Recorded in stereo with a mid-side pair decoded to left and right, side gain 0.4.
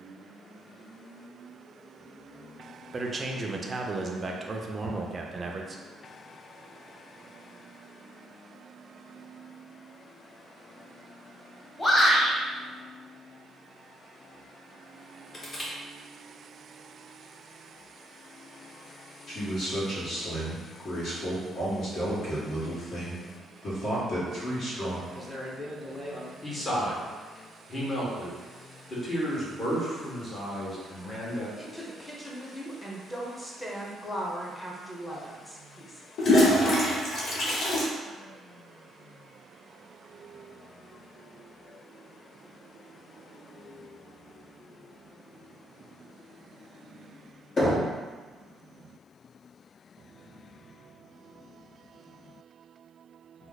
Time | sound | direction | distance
2.9 | a man speaking | 30° right | 0.6 m
4.8 | ticking | 30° left | 1.7 m
11.8 | a shout | 30° left | 1.6 m
15.3 | crushing | 50° left | 1.7 m
19.3 | a man speaking | 60° left | 1.6 m
25.1 | a man speaking | 30° left | 1.1 m
26.4 | a man speaking | 45° left | 1.5 m
31.6 | a woman speaking | 15° left | 1.0 m
36.2 | a toilet flushing | 65° left | 0.9 m
47.6 | knocking | 50° left | 1.2 m